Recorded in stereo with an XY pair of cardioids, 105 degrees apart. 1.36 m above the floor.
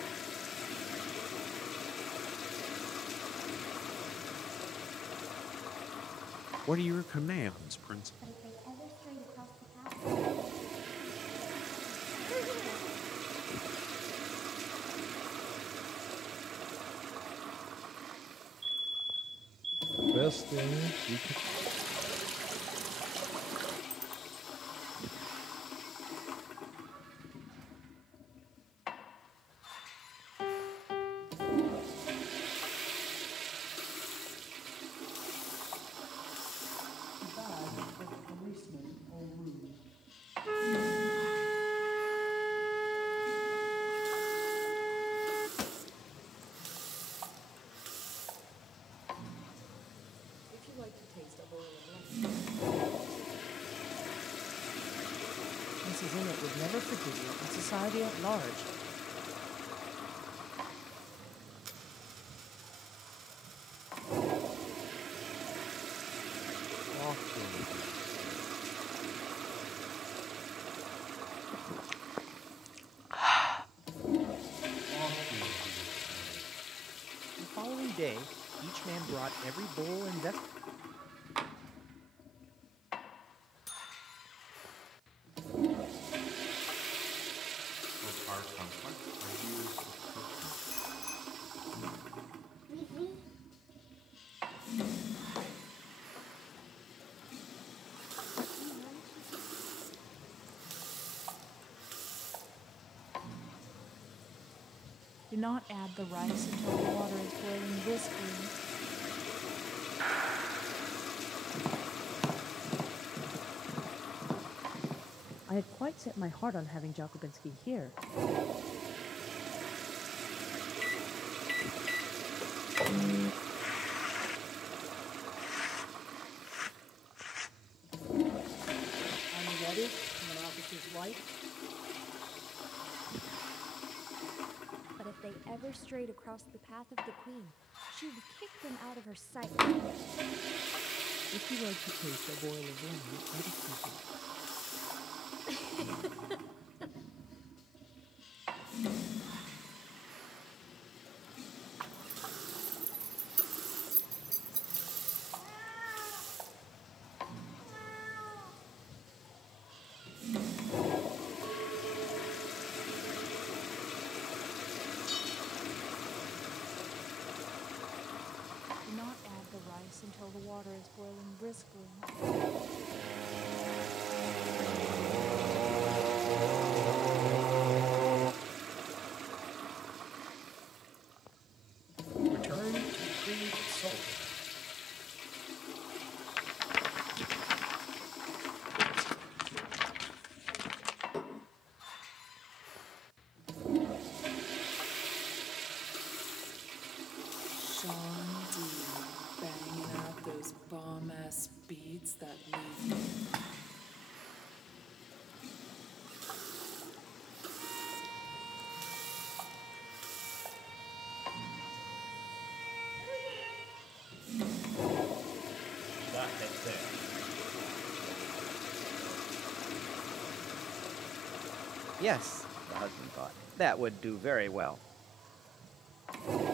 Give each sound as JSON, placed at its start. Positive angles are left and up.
{"t": 6.7, "sound": "a woman speaking", "azimuth_deg": 20, "distance_m": 0.6}
{"t": 8.2, "sound": "a woman speaking", "azimuth_deg": -30, "distance_m": 8.5}
{"t": 12.2, "sound": "laughter", "azimuth_deg": -30, "distance_m": 2.5}
{"t": 18.6, "sound": "a fire alarm", "azimuth_deg": -30, "distance_m": 8.5}
{"t": 20.0, "sound": "a man speaking", "azimuth_deg": -45, "distance_m": 0.7}
{"t": 21.4, "sound": "dripping", "azimuth_deg": -60, "distance_m": 1.7}
{"t": 23.9, "sound": "a bicycle bell", "azimuth_deg": -5, "distance_m": 6.5}
{"t": 30.4, "sound": "a piano", "azimuth_deg": 70, "distance_m": 2.0}
{"t": 37.2, "sound": "a woman speaking", "azimuth_deg": -40, "distance_m": 8.5}
{"t": 40.5, "sound": "a flute", "azimuth_deg": -20, "distance_m": 0.9}
{"t": 45.6, "sound": "a pop", "azimuth_deg": 45, "distance_m": 1.8}
{"t": 50.5, "sound": "a woman speaking", "azimuth_deg": -50, "distance_m": 5.0}
{"t": 55.8, "sound": "a woman speaking", "azimuth_deg": 50, "distance_m": 1.1}
{"t": 61.6, "sound": "a dropped coin", "azimuth_deg": -60, "distance_m": 7.5}
{"t": 66.9, "sound": "a man speaking", "azimuth_deg": 55, "distance_m": 0.7}
{"t": 71.5, "sound": "a pop", "azimuth_deg": 5, "distance_m": 0.5}
{"t": 74.9, "sound": "a man speaking", "azimuth_deg": -20, "distance_m": 9.5}
{"t": 77.4, "sound": "a man speaking", "azimuth_deg": -25, "distance_m": 0.6}
{"t": 81.4, "sound": "tapping", "azimuth_deg": -50, "distance_m": 1.6}
{"t": 83.7, "sound": "a buzzer", "azimuth_deg": 15, "distance_m": 1.3}
{"t": 88.0, "sound": "a man speaking", "azimuth_deg": -45, "distance_m": 8.5}
{"t": 90.7, "sound": "a bicycle bell", "azimuth_deg": 25, "distance_m": 3.5}
{"t": 92.7, "sound": "a child speaking", "azimuth_deg": -55, "distance_m": 0.8}
{"t": 95.2, "sound": "a drawer", "azimuth_deg": 50, "distance_m": 1.3}
{"t": 98.6, "sound": "a woman speaking", "azimuth_deg": 50, "distance_m": 3.5}
{"t": 105.3, "sound": "a woman speaking", "azimuth_deg": -15, "distance_m": 1.2}
{"t": 110.0, "sound": "a gunshot", "azimuth_deg": -45, "distance_m": 3.5}
{"t": 111.5, "sound": "tapping", "azimuth_deg": 0, "distance_m": 1.2}
{"t": 115.5, "sound": "a woman speaking", "azimuth_deg": 25, "distance_m": 0.9}
{"t": 120.8, "sound": "a microwave", "azimuth_deg": 0, "distance_m": 1.2}
{"t": 123.4, "sound": "tearing paper", "azimuth_deg": 35, "distance_m": 1.3}
{"t": 129.3, "sound": "a woman speaking", "azimuth_deg": 15, "distance_m": 4.5}
{"t": 135.0, "sound": "a woman speaking", "azimuth_deg": -15, "distance_m": 1.0}
{"t": 139.6, "sound": "tapping", "azimuth_deg": 10, "distance_m": 1.3}
{"t": 141.3, "sound": "a woman speaking", "azimuth_deg": -20, "distance_m": 0.6}
{"t": 145.5, "sound": "a giggle", "azimuth_deg": -15, "distance_m": 2.5}
{"t": 151.8, "sound": "a zipper", "azimuth_deg": -50, "distance_m": 1.2}
{"t": 155.3, "sound": "a cat meowing", "azimuth_deg": -25, "distance_m": 4.5}
{"t": 161.4, "sound": "a clink", "azimuth_deg": -65, "distance_m": 2.0}
{"t": 165.1, "sound": "a bell", "azimuth_deg": 40, "distance_m": 0.9}
{"t": 168.9, "sound": "a woman speaking", "azimuth_deg": -15, "distance_m": 1.8}
{"t": 172.9, "sound": "singing", "azimuth_deg": -60, "distance_m": 1.0}
{"t": 182.3, "sound": "a man speaking", "azimuth_deg": -20, "distance_m": 7.5}
{"t": 186.4, "sound": "a rattle", "azimuth_deg": 50, "distance_m": 1.9}
{"t": 191.1, "sound": "dishes clattering", "azimuth_deg": 20, "distance_m": 1.0}
{"t": 197.5, "sound": "a woman speaking", "azimuth_deg": -10, "distance_m": 4.0}
{"t": 203.2, "sound": "a splash", "azimuth_deg": -70, "distance_m": 3.0}
{"t": 207.6, "sound": "a violin", "azimuth_deg": -45, "distance_m": 4.5}
{"t": 213.0, "sound": "laughter", "azimuth_deg": -35, "distance_m": 7.5}
{"t": 216.0, "sound": "a man speaking", "azimuth_deg": -60, "distance_m": 6.5}
{"t": 222.0, "sound": "a man speaking", "azimuth_deg": -60, "distance_m": 0.6}